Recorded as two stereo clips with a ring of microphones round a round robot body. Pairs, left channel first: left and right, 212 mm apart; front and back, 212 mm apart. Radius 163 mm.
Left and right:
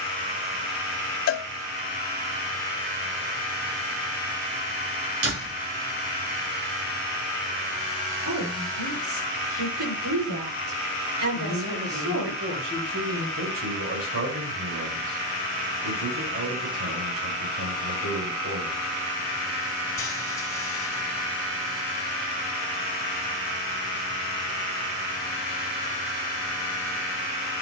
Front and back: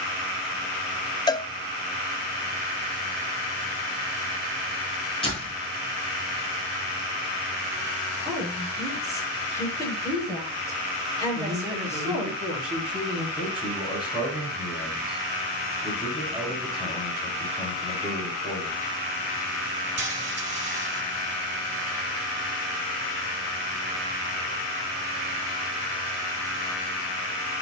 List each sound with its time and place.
1.3 s a cowbell: 75° left, 0.7 m
5.2 s a door slam: 90° right, 5.5 m
8.2 s a woman speaking: 105° right, 7 m
11.3 s a man speaking: 140° right, 3.5 m
13.4 s a man speaking: 95° right, 4.5 m
20.0 s frying: 165° left, 1.8 m